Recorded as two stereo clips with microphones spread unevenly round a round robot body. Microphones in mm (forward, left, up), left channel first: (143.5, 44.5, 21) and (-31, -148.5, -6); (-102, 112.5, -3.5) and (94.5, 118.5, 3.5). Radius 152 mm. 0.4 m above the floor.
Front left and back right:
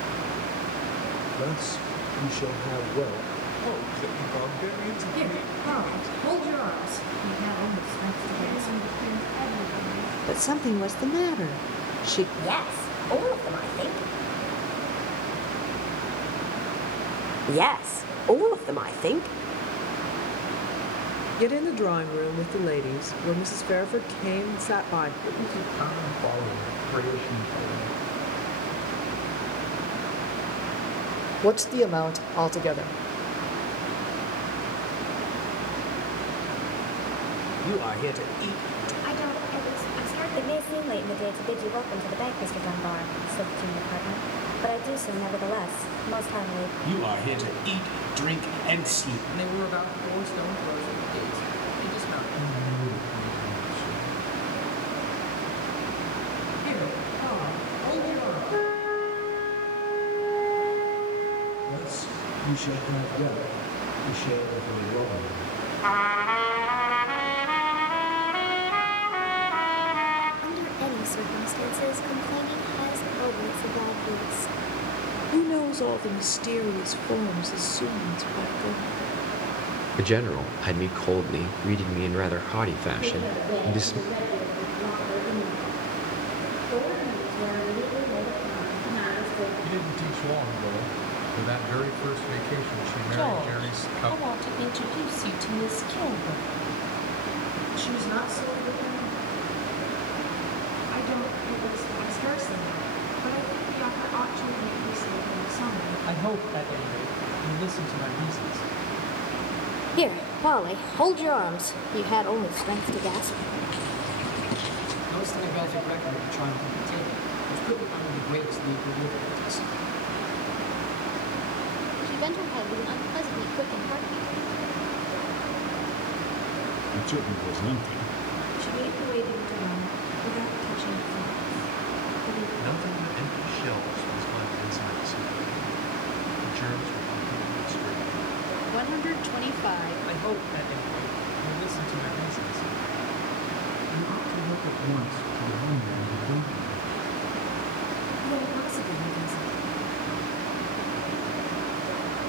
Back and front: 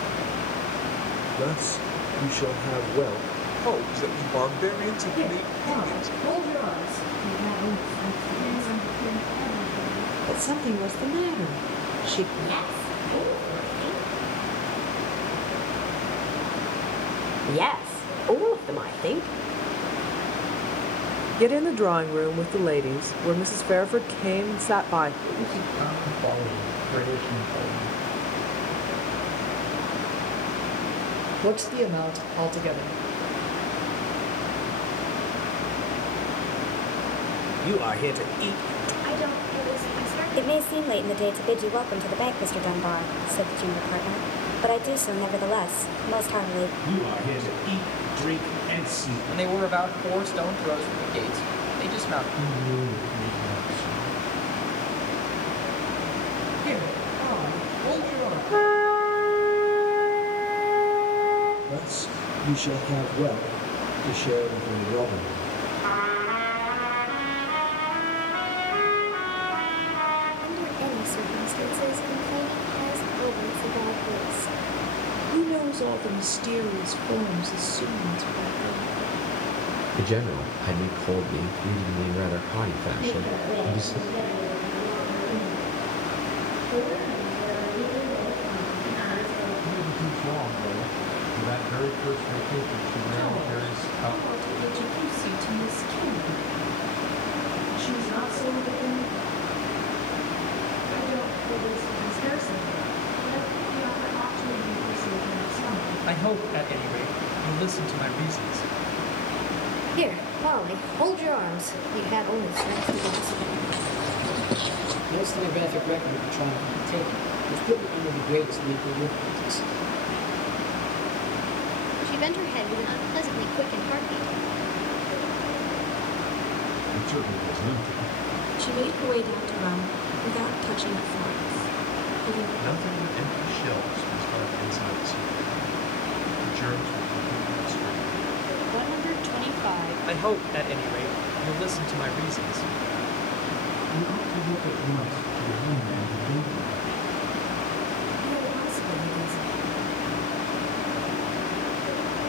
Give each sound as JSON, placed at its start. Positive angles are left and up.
{"t": 1.4, "sound": "a man speaking", "azimuth_deg": 115, "distance_m": 1.5}
{"t": 3.4, "sound": "a man speaking", "azimuth_deg": 115, "distance_m": 1.4}
{"t": 5.2, "sound": "a woman speaking", "azimuth_deg": -110, "distance_m": 5.0}
{"t": 8.3, "sound": "a woman speaking", "azimuth_deg": -125, "distance_m": 3.5}
{"t": 10.3, "sound": "a woman speaking", "azimuth_deg": -25, "distance_m": 0.9}
{"t": 12.4, "sound": "a woman speaking", "azimuth_deg": -35, "distance_m": 3.0}
{"t": 17.5, "sound": "a woman speaking", "azimuth_deg": -80, "distance_m": 0.9}
{"t": 21.4, "sound": "a woman speaking", "azimuth_deg": 75, "distance_m": 0.8}
{"t": 25.2, "sound": "a man speaking", "azimuth_deg": 25, "distance_m": 2.0}
{"t": 31.4, "sound": "a man speaking", "azimuth_deg": -30, "distance_m": 1.2}
{"t": 37.6, "sound": "a man speaking", "azimuth_deg": 125, "distance_m": 1.2}
{"t": 39.0, "sound": "a woman speaking", "azimuth_deg": 15, "distance_m": 5.5}
{"t": 40.4, "sound": "a woman speaking", "azimuth_deg": 125, "distance_m": 1.8}
{"t": 46.9, "sound": "a man speaking", "azimuth_deg": -65, "distance_m": 3.5}
{"t": 49.3, "sound": "a man speaking", "azimuth_deg": 90, "distance_m": 3.0}
{"t": 52.4, "sound": "a man speaking", "azimuth_deg": 70, "distance_m": 2.5}
{"t": 56.6, "sound": "a woman speaking", "azimuth_deg": 30, "distance_m": 9.5}
{"t": 58.5, "sound": "a flute", "azimuth_deg": 100, "distance_m": 4.5}
{"t": 61.6, "sound": "a man speaking", "azimuth_deg": 60, "distance_m": 5.5}
{"t": 65.8, "sound": "a trumpet", "azimuth_deg": -40, "distance_m": 4.5}
{"t": 70.4, "sound": "a woman speaking", "azimuth_deg": 20, "distance_m": 1.2}
{"t": 75.3, "sound": "a woman speaking", "azimuth_deg": 0, "distance_m": 1.2}
{"t": 80.0, "sound": "a man speaking", "azimuth_deg": -60, "distance_m": 1.2}
{"t": 83.0, "sound": "a woman speaking", "azimuth_deg": -60, "distance_m": 9.5}
{"t": 89.6, "sound": "a man speaking", "azimuth_deg": -105, "distance_m": 2.5}
{"t": 93.1, "sound": "a woman speaking", "azimuth_deg": -20, "distance_m": 3.0}
{"t": 97.7, "sound": "a woman speaking", "azimuth_deg": -90, "distance_m": 6.5}
{"t": 100.9, "sound": "a woman speaking", "azimuth_deg": -105, "distance_m": 4.5}
{"t": 106.1, "sound": "a man speaking", "azimuth_deg": 155, "distance_m": 2.5}
{"t": 110.0, "sound": "a woman speaking", "azimuth_deg": -20, "distance_m": 1.2}
{"t": 112.5, "sound": "footsteps", "azimuth_deg": 100, "distance_m": 5.5}
{"t": 115.1, "sound": "a man speaking", "azimuth_deg": 45, "distance_m": 4.5}
{"t": 122.0, "sound": "a woman speaking", "azimuth_deg": 165, "distance_m": 1.1}
{"t": 127.0, "sound": "a man speaking", "azimuth_deg": -20, "distance_m": 3.0}
{"t": 128.6, "sound": "a woman speaking", "azimuth_deg": 115, "distance_m": 4.0}
{"t": 132.6, "sound": "a man speaking", "azimuth_deg": -170, "distance_m": 2.5}
{"t": 138.7, "sound": "a woman speaking", "azimuth_deg": 10, "distance_m": 0.9}
{"t": 140.1, "sound": "a man speaking", "azimuth_deg": 95, "distance_m": 1.6}
{"t": 143.9, "sound": "a man speaking", "azimuth_deg": -130, "distance_m": 4.0}
{"t": 148.2, "sound": "a woman speaking", "azimuth_deg": 5, "distance_m": 6.0}